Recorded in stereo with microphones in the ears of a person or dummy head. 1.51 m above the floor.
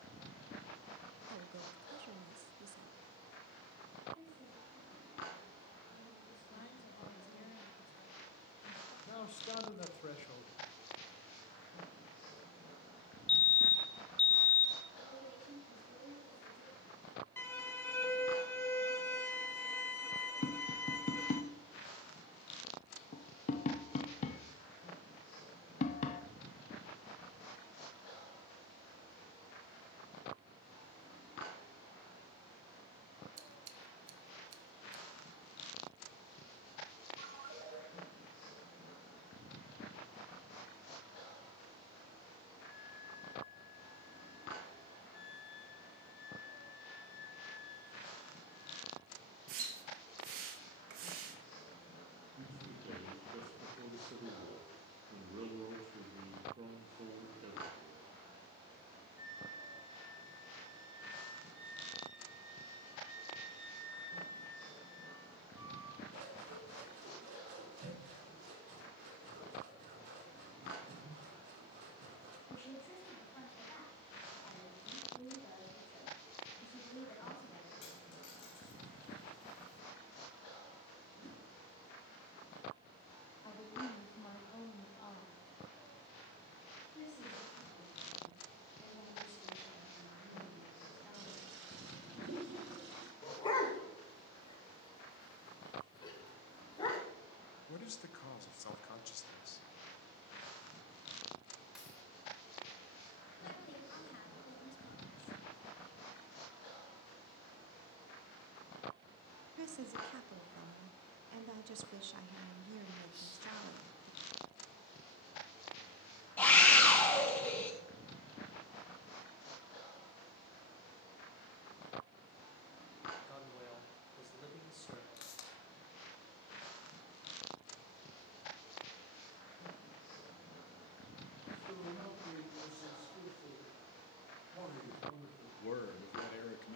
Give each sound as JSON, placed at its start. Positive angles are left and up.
{"t": 1.3, "sound": "a woman speaking", "side_deg": -70, "distance_m": 0.5}
{"t": 4.2, "sound": "a woman speaking", "side_deg": -20, "distance_m": 4.0}
{"t": 6.5, "sound": "a woman speaking", "side_deg": 55, "distance_m": 1.2}
{"t": 9.1, "sound": "a man speaking", "side_deg": 45, "distance_m": 0.8}
{"t": 13.3, "sound": "a fire alarm", "side_deg": 5, "distance_m": 0.8}
{"t": 15.0, "sound": "a woman speaking", "side_deg": -85, "distance_m": 4.0}
{"t": 17.4, "sound": "a violin", "side_deg": 15, "distance_m": 0.7}
{"t": 20.4, "sound": "tapping", "side_deg": 40, "distance_m": 0.6}
{"t": 33.4, "sound": "scissors", "side_deg": -75, "distance_m": 1.2}
{"t": 37.2, "sound": "a ringtone", "side_deg": -55, "distance_m": 1.7}
{"t": 42.6, "sound": "a flute", "side_deg": 60, "distance_m": 2.5}
{"t": 49.5, "sound": "a splash", "side_deg": -60, "distance_m": 1.3}
{"t": 52.4, "sound": "a man speaking", "side_deg": -30, "distance_m": 1.5}
{"t": 59.2, "sound": "a flute", "side_deg": -15, "distance_m": 5.5}
{"t": 66.1, "sound": "scissors", "side_deg": -65, "distance_m": 4.0}
{"t": 72.5, "sound": "a woman speaking", "side_deg": 20, "distance_m": 5.0}
{"t": 77.8, "sound": "a dropped coin", "side_deg": 40, "distance_m": 3.5}
{"t": 81.1, "sound": "a whoosh", "side_deg": -90, "distance_m": 7.5}
{"t": 83.4, "sound": "a woman speaking", "side_deg": 25, "distance_m": 2.5}
{"t": 87.0, "sound": "a woman speaking", "side_deg": 0, "distance_m": 4.5}
{"t": 91.1, "sound": "a toilet flushing", "side_deg": -70, "distance_m": 1.6}
{"t": 93.2, "sound": "a dog barking", "side_deg": 25, "distance_m": 2.0}
{"t": 97.7, "sound": "a man speaking", "side_deg": 70, "distance_m": 0.9}
{"t": 101.8, "sound": "a dropped coin", "side_deg": 0, "distance_m": 3.0}
{"t": 103.4, "sound": "a woman speaking", "side_deg": 60, "distance_m": 2.0}
{"t": 109.6, "sound": "a woman speaking", "side_deg": -80, "distance_m": 0.7}
{"t": 113.1, "sound": "a hiss", "side_deg": -40, "distance_m": 4.0}
{"t": 116.4, "sound": "a scream", "side_deg": 10, "distance_m": 2.5}
{"t": 123.2, "sound": "a man speaking", "side_deg": 5, "distance_m": 1.5}
{"t": 125.2, "sound": "a pop", "side_deg": 65, "distance_m": 1.9}
{"t": 131.5, "sound": "a man speaking", "side_deg": -25, "distance_m": 7.0}
{"t": 135.6, "sound": "a man speaking", "side_deg": 65, "distance_m": 0.8}